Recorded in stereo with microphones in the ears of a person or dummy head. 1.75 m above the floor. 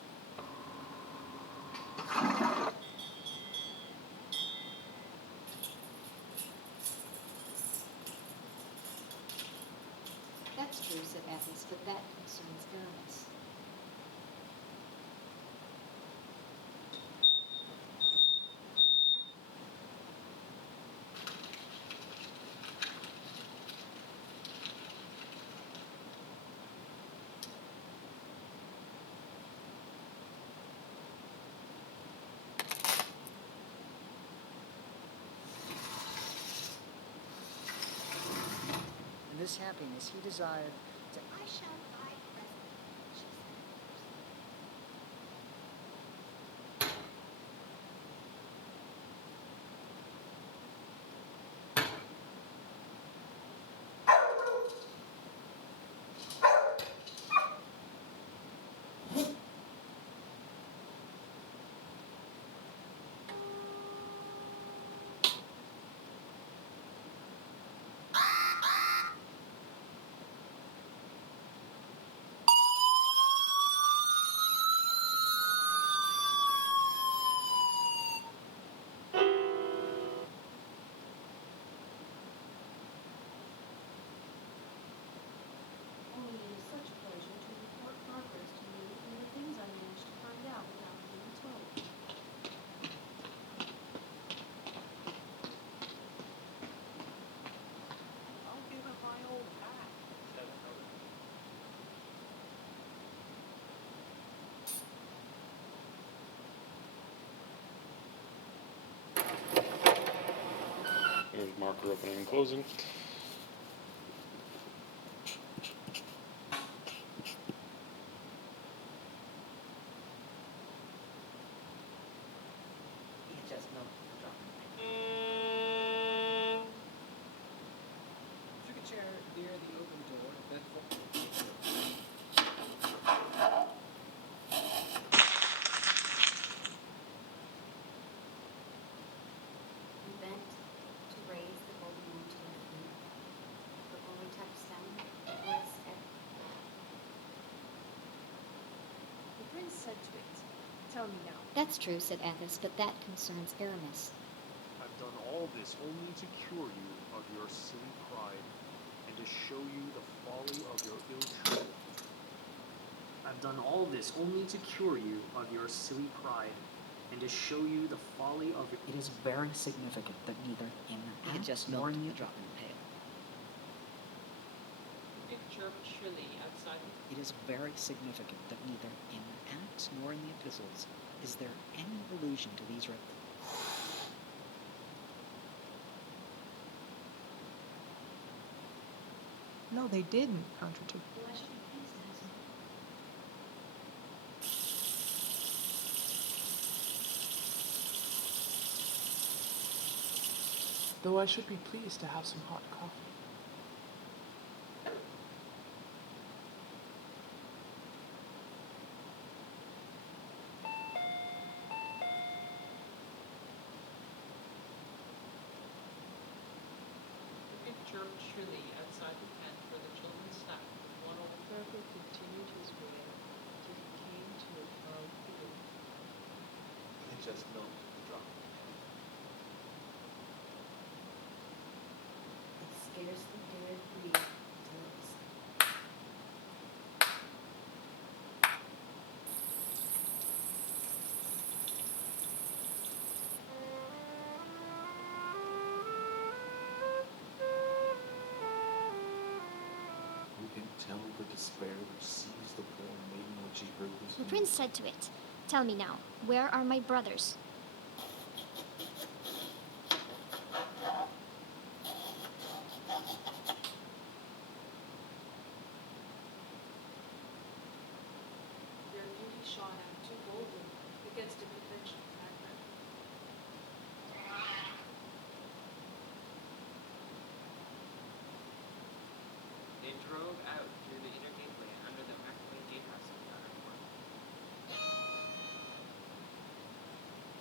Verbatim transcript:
That's true, said Athos, but that concerns Aramis. This happiness he desired to... I shall buy presently, she marker opening and closing. Just no took a chair near the open door to bed for said to it. Tell me now. That's true, said Athos, but that concerns Aramis. I've done all this only to cure you of your silly pride, and to show you the folly of your ill treatment. I've done all this only to cure you of your silly pride, and to show you the folly of your... It is very significant that neither in the just nor in the drop in the pail. It chirped shrilly outside. It is very significant that neither in the Acts nor in the Epistles is there any allusion to these written. No, they didn't contradict. Though I should be pleased to have some hot coffee. Chirped shrilly outside the tent where the children slept. One old Farquhar continued his way till he came to a proud field. He just milked the drop. It scarcely dared breathe till it was tell the despair which seized the poor maiden when she heard this. The prince said to it, tell me now, where are my brothers? Their beauty shone out too boldly against a conventional background. They drove out through the inner gateway under the Macquarie gatehouse of the outer court.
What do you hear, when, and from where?
0.4 s a toilet flushing: 5° left (ahead or behind), 1.3 m
2.8 s a bell: 25° right (ahead or behind), 8.5 m
5.5 s keys jangling: 20° right (ahead or behind), 9 m
10.6 s a woman speaking: 25° right (ahead or behind), 3.5 m
16.9 s a fire alarm: 40° left (ahead or behind), 4 m
21.1 s crumpling: 55° left (ahead or behind), 8 m
27.4 s cutlery clinking: 70° left (ahead or behind), 2.5 m
32.6 s a crack: 55° left (ahead or behind), 1.6 m
35.2 s a sliding door: 45° left (ahead or behind), 5.5 m
39.3 s a man speaking: 50° right (ahead or behind), 0.6 m
41.3 s a woman speaking: 50° right (ahead or behind), 5 m
46.8 s a door slam: 10° right (ahead or behind), 4 m
51.8 s a door slam: 10° left (ahead or behind), 0.9 m
54.1 s a dog barking: 75° left (ahead or behind), 4 m
56.8 s a door slam: 25° left (ahead or behind), 5 m
59.0 s a zipper: 30° left (ahead or behind), 6 m
63.3 s a guitar: 55° right (ahead or behind), 2 m
65.2 s a snare drum: 50° right (ahead or behind), 0.6 m
68.1 s an alarm: 40° right (ahead or behind), 8 m
72.5 s a siren: 65° right (ahead or behind), 3 m; by 78.2 s 35° left (ahead or behind), 3 m
79.1 s a piano: 60° right (ahead or behind), 0.6 m
86.1 s a woman speaking: 20° left (ahead or behind), 10 m
91.8 s running footsteps: 40° right (ahead or behind), 5.5 m; by 98.3 s 5° right (ahead or behind), 4 m
98.4 s a man speaking: 50° left (ahead or behind), 2.5 m
104.7 s a dropped coin: 20° left (ahead or behind), 3 m
109.2 s a door slam: 35° right (ahead or behind), 1.0 m
111.3 s writing: 35° left (ahead or behind), 0.8 m
116.5 s a snare drum: 30° left (ahead or behind), 2.5 m
123.3 s a man speaking: 5° left (ahead or behind), 8.5 m
124.8 s a violin: 30° left (ahead or behind), 1.1 m
128.6 s a man speaking: 55° left (ahead or behind), 1.9 m
130.9 s chopping: 50° right (ahead or behind), 2.5 m
135.1 s crumpling: 10° right (ahead or behind), 1.0 m
140.0 s a woman speaking: centre (ahead or behind), 6.5 m
145.0 s a squeak: 40° right (ahead or behind), 4.5 m
149.4 s a woman speaking: 10° left (ahead or behind), 2 m
151.6 s a woman speaking: 30° right (ahead or behind), 1.2 m
154.8 s a man speaking: 15° left (ahead or behind), 1.1 m
160.5 s a crack: 10° right (ahead or behind), 9 m
163.2 s a man speaking: 70° right (ahead or behind), 1.4 m
168.9 s a man speaking: 25° left (ahead or behind), 1.4 m
171.2 s a man speaking: 45° right (ahead or behind), 0.8 m
175.2 s a woman speaking: 35° right (ahead or behind), 5 m
177.1 s a man speaking: 35° left (ahead or behind), 0.7 m
183.1 s a hiss: 10° left (ahead or behind), 8.5 m
189.7 s a woman speaking: 80° right, 0.8 m
191.1 s a woman speaking: 50° right (ahead or behind), 7 m
194.4 s a running tap: 30° right (ahead or behind), 1.4 m
201.0 s a woman speaking: 15° right (ahead or behind), 0.6 m
204.9 s tapping: 35° left (ahead or behind), 5 m
210.6 s a chime: 55° left (ahead or behind), 1.0 m
217.5 s a woman speaking: 60° left (ahead or behind), 6.5 m
221.5 s a woman speaking: 45° right (ahead or behind), 2.5 m
227.0 s a man speaking: 20° right (ahead or behind), 9 m
232.6 s a woman speaking: 20° right (ahead or behind), 7.5 m
234.1 s a clap: 45° left (ahead or behind), 0.8 m
239.3 s a running tap: 30° right (ahead or behind), 1.0 m
243.5 s a flute: 45° right (ahead or behind), 0.5 m
250.4 s a man speaking: 10° left (ahead or behind), 4.5 m
254.2 s a woman speaking: 65° right (ahead or behind), 0.6 m
258.0 s chopping: 15° left (ahead or behind), 1.6 m
263.6 s a snare drum: 50° right (ahead or behind), 1.1 m
268.9 s a woman speaking: centre (ahead or behind), 6 m
274.0 s a cat meowing: 25° right (ahead or behind), 8 m
279.8 s a man speaking: 80° left, 3.5 m
284.7 s a violin: 20° left (ahead or behind), 9.5 m